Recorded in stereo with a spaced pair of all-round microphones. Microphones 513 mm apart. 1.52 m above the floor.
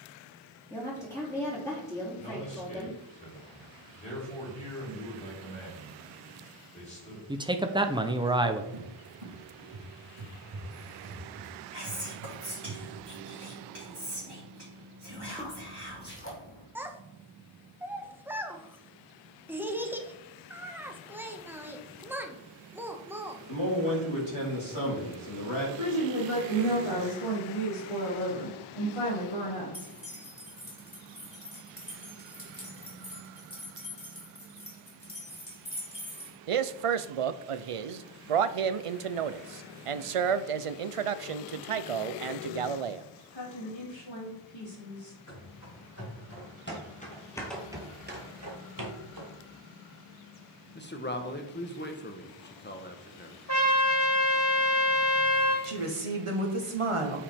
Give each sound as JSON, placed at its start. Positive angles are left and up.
{"t": 0.7, "sound": "a woman speaking", "side_deg": 5, "distance_m": 2.5}
{"t": 2.2, "sound": "a man speaking", "side_deg": 15, "distance_m": 3.5}
{"t": 7.3, "sound": "a man speaking", "side_deg": -10, "distance_m": 0.5}
{"t": 8.7, "sound": "a cupboard door", "side_deg": -70, "distance_m": 2.5}
{"t": 11.7, "sound": "whispering", "side_deg": -50, "distance_m": 2.5}
{"t": 15.1, "sound": "footsteps", "side_deg": 0, "distance_m": 3.0}
{"t": 16.8, "sound": "a child speaking", "side_deg": -5, "distance_m": 0.9}
{"t": 23.5, "sound": "a man speaking", "side_deg": 60, "distance_m": 3.5}
{"t": 25.8, "sound": "a woman speaking", "side_deg": 65, "distance_m": 1.6}
{"t": 29.7, "sound": "keys jangling", "side_deg": 80, "distance_m": 3.0}
{"t": 36.5, "sound": "a man speaking", "side_deg": -75, "distance_m": 0.5}
{"t": 43.3, "sound": "a woman speaking", "side_deg": 55, "distance_m": 2.5}
{"t": 45.3, "sound": "running footsteps", "side_deg": 30, "distance_m": 4.0}
{"t": 50.8, "sound": "a man speaking", "side_deg": 20, "distance_m": 1.0}
{"t": 53.5, "sound": "a trumpet", "side_deg": 50, "distance_m": 2.5}
{"t": 55.6, "sound": "a woman speaking", "side_deg": -70, "distance_m": 1.2}